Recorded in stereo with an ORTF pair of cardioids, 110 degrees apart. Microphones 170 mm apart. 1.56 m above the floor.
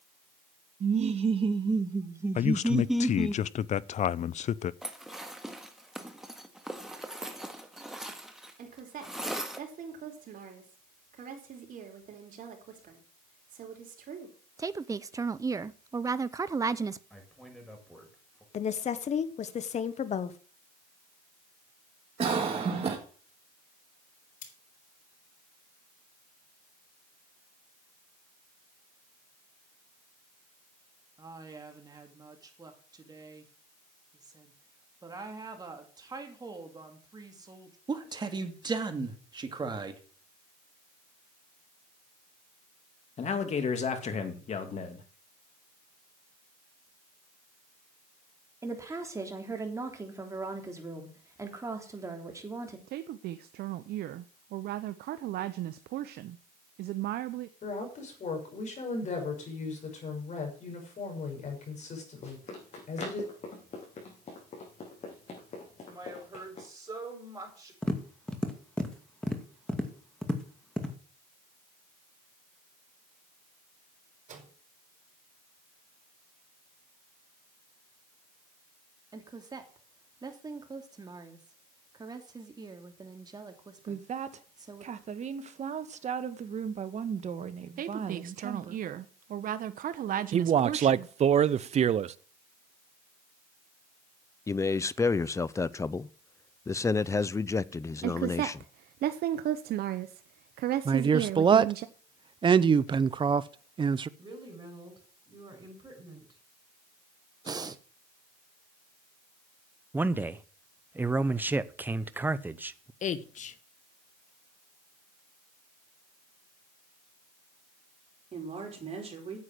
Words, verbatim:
I used to make tea just at that time and sip it. And Cosette, nestling close to Marius, caressed his ear with an angelic whisper. So it is true. Tape of the external ear, or rather cartilaginous. I pointed upward. The necessity was the same for both. I haven't had much left today, he said, but I have a tight hold on three soldiers. What have you done? She cried. An alligator is after him, yelled Ned. In the passage, I heard a knocking from Veronica's room and crossed to learn what she wanted. Tape of the external ear, or rather cartilaginous portion, is admirably... Throughout this work, we shall endeavor to use the term rent uniformly and consistently, as it is... You might have heard so much... And Cosette, nestling close to Marius, caressed his ear with an angelic whisper. With that, so Catherine flounced out of the room by one door in a violent temper. Tape of the external ear, or rather cartilaginous He walks portion. Like Thor the Fearless. You may spare yourself that trouble. The Senate has rejected his and nomination. Cosette, nestling close to Marius, caressed My his dear ear Spilett, with an ange- and you, Pencroft, answered. Really, Reynolds, you are impertinent. One day, a Roman ship came to Carthage. H. In large measure, we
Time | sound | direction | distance
0.8 | laughter | 45° right | 1.5 m
2.4 | a man speaking | 45° left | 0.6 m
4.8 | dishes clattering | 5° right | 1.7 m
8.6 | a woman speaking | 55° right | 4.5 m
14.6 | a woman speaking | 20° right | 0.6 m
17.1 | a man speaking | straight ahead | 6.5 m
18.5 | a woman speaking | 40° left | 1.1 m
22.2 | a cough | 35° right | 2.5 m
24.4 | cutlery clinking | 55° left | 3 m
31.2 | a woman speaking | 20° right | 3.5 m
37.9 | a man speaking | 25° right | 2.5 m
43.2 | a man speaking | 40° left | 2.5 m
48.6 | a woman speaking | 20° right | 3.5 m
52.9 | a woman speaking | 70° right | 0.8 m
57.6 | a woman speaking | 45° left | 6 m
62.2 | running footsteps | 45° left | 6 m
65.9 | a woman speaking | 20° right | 7.5 m
67.8 | tapping | 5° left | 2.5 m
74.3 | a microwave | 45° right | 5 m
79.1 | a woman speaking | 25° right | 2.5 m
83.9 | a woman speaking | 45° right | 1.6 m
87.8 | a woman speaking | 55° right | 1.2 m
90.3 | a man speaking | 40° right | 0.7 m
94.5 | a man speaking | 15° left | 0.6 m
98.0 | a woman speaking | 65° right | 1.0 m
100.8 | a man speaking | 30° right | 0.7 m
104.2 | a woman speaking | 25° right | 7 m
107.5 | breathing | 25° right | 0.9 m
109.9 | a man speaking | 10° right | 0.9 m
113.0 | a woman speaking | 45° left | 1.1 m
118.3 | a woman speaking | 35° right | 5 m